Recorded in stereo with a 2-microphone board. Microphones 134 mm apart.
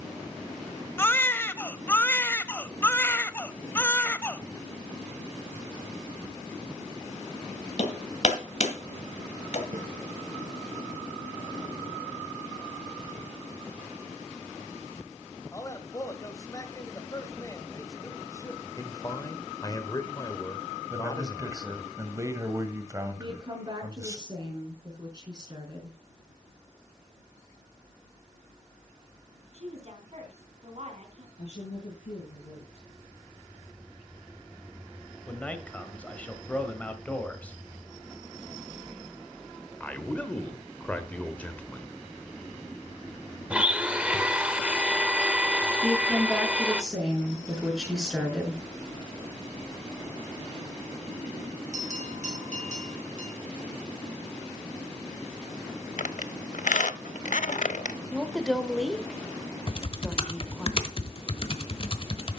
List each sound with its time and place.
1.0 s a baby crying: 15° left (ahead or behind), 0.6 m
7.8 s hammering: 60° left (ahead or behind), 1.8 m
9.7 s a snare drum: 70° right (ahead or behind), 3.5 m
15.5 s a man speaking: 25° left (ahead or behind), 1.5 m
18.8 s a man speaking: 30° left (ahead or behind), 1.4 m
20.9 s a man speaking: 25° right (ahead or behind), 1.4 m
23.2 s a woman speaking: 35° right (ahead or behind), 4.5 m
29.5 s a woman speaking: 55° right (ahead or behind), 3 m
31.4 s a woman speaking: 55° left (ahead or behind), 5 m
35.3 s a man speaking: 10° left (ahead or behind), 1.8 m
39.8 s a man speaking: 10° left (ahead or behind), 1.2 m
43.5 s a blender: 10° right (ahead or behind), 0.9 m
45.8 s a woman speaking: 5° right (ahead or behind), 5.5 m
51.7 s a bell: 65° right (ahead or behind), 3 m
56.0 s a squeak: 70° left (ahead or behind), 0.6 m
58.1 s a woman speaking: centre (ahead or behind), 1.0 m
59.7 s typing on a keyboard: 45° left (ahead or behind), 1.2 m